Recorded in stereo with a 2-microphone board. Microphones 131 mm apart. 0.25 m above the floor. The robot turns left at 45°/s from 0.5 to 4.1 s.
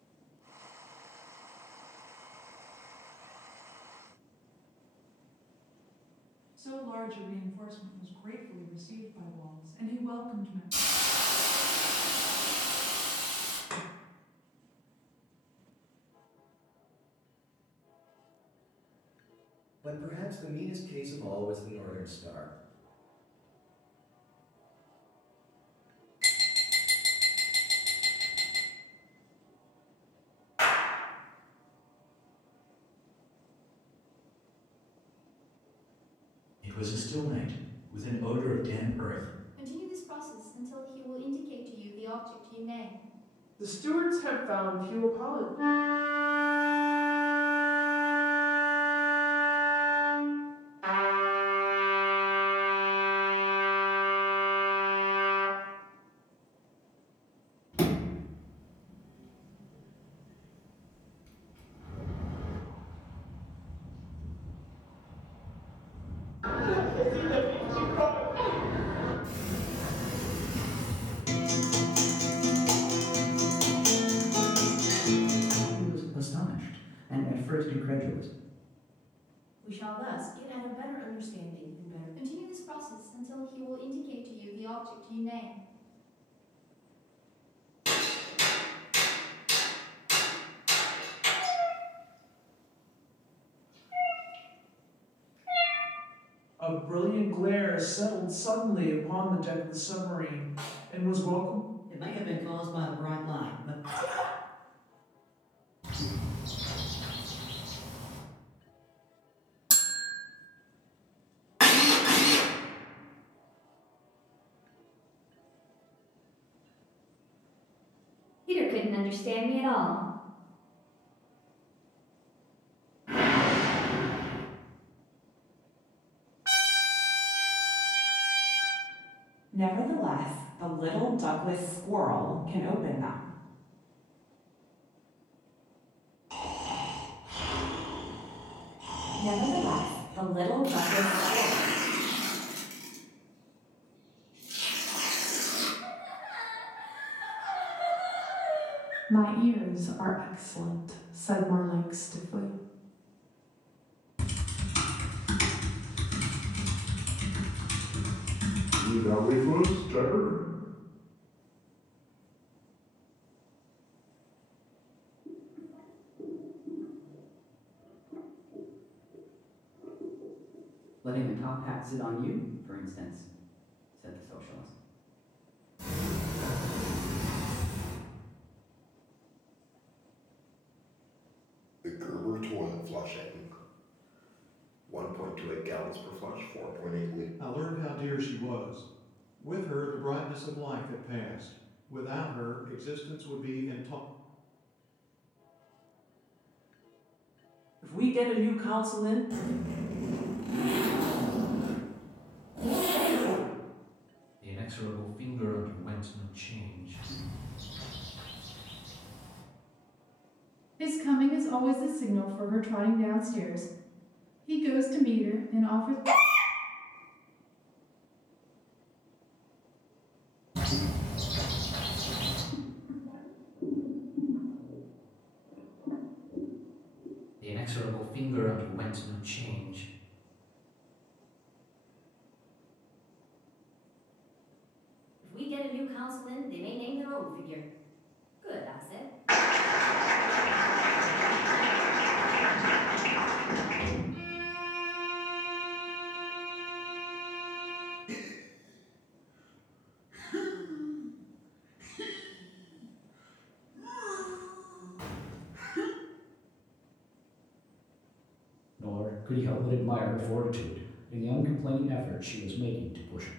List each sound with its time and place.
6.6 s a woman speaking: 40° right (ahead or behind), 1.6 m
10.7 s a hiss: 65° right (ahead or behind), 0.7 m
13.7 s chopping: 5° right (ahead or behind), 1.0 m
19.8 s a man speaking: 20° right (ahead or behind), 1.3 m
26.2 s tapping: 25° right (ahead or behind), 1.4 m
30.6 s a clap: 20° left (ahead or behind), 1.0 m
36.6 s a man speaking: 35° right (ahead or behind), 1.9 m
39.6 s a woman speaking: 25° right (ahead or behind), 1.8 m
43.6 s a woman speaking: 25° right (ahead or behind), 1.3 m
45.5 s a flute: 20° right (ahead or behind), 1.2 m
50.8 s a trumpet: 10° right (ahead or behind), 1.6 m
57.7 s a sliding door: 15° left (ahead or behind), 1.0 m
61.8 s a rattle: 30° right (ahead or behind), 1.3 m
66.4 s laughter: 45° right (ahead or behind), 1.9 m
69.2 s a sliding door: 35° right (ahead or behind), 1.0 m
71.3 s a guitar: 55° left (ahead or behind), 0.5 m
75.8 s a man speaking: 15° right (ahead or behind), 1.3 m
79.6 s a woman speaking: 20° right (ahead or behind), 1.7 m
82.2 s a woman speaking: 10° right (ahead or behind), 1.3 m
87.8 s hammering: 65° left (ahead or behind), 0.6 m
91.4 s a cat meowing: 50° right (ahead or behind), 0.7 m
96.6 s a woman speaking: 15° left (ahead or behind), 1.1 m
100.6 s a snare drum: 20° right (ahead or behind), 1.8 m
101.9 s a man speaking: 5° right (ahead or behind), 1.3 m
103.8 s a splash: 10° right (ahead or behind), 1.4 m
105.8 s a bird: 55° right (ahead or behind), 0.9 m
109.7 s a bell: 35° right (ahead or behind), 0.5 m
111.6 s a drill: centre (ahead or behind), 1.3 m
118.5 s a woman speaking: 20° right (ahead or behind), 1.0 m
123.1 s a whoosh: 15° right (ahead or behind), 1.5 m
126.5 s a trumpet: 20° right (ahead or behind), 0.7 m
129.5 s a woman speaking: 45° right (ahead or behind), 1.7 m
136.3 s snoring: 25° right (ahead or behind), 1.0 m
139.2 s a woman speaking: 20° right (ahead or behind), 1.4 m
140.6 s tearing paper: 25° right (ahead or behind), 0.7 m
145.8 s laughter: 5° left (ahead or behind), 1.1 m
149.1 s a woman speaking: 25° left (ahead or behind), 1.0 m
154.2 s typing on a keyboard: 65° left (ahead or behind), 0.7 m
158.7 s a man speaking: 20° right (ahead or behind), 1.4 m
165.2 s boiling: centre (ahead or behind), 1.7 m
171.0 s a man speaking: 50° right (ahead or behind), 1.5 m
175.8 s a sliding door: 30° right (ahead or behind), 1.0 m
181.8 s a toilet flushing: 20° right (ahead or behind), 0.5 m
187.4 s a man speaking: 20° left (ahead or behind), 1.1 m
197.8 s a woman speaking: 25° right (ahead or behind), 0.9 m
199.3 s a zipper: 40° right (ahead or behind), 0.5 m
204.4 s a man speaking: 10° left (ahead or behind), 1.0 m
206.9 s a bird: 55° right (ahead or behind), 1.9 m
210.8 s a woman speaking: 10° right (ahead or behind), 1.9 m
216.1 s a baby crying: 55° right (ahead or behind), 0.9 m
220.6 s a bird: 50° right (ahead or behind), 0.6 m
222.5 s boiling: 60° left (ahead or behind), 0.6 m
227.4 s a man speaking: 20° left (ahead or behind), 1.1 m
235.2 s a woman speaking: 45° right (ahead or behind), 1.9 m
239.3 s a clap: 15° left (ahead or behind), 1.1 m
244.1 s a violin: 45° right (ahead or behind), 1.9 m
248.1 s a gasp: 15° right (ahead or behind), 0.5 m
255.0 s an explosion: 15° left (ahead or behind), 0.8 m
258.8 s a man speaking: 30° left (ahead or behind), 1.0 m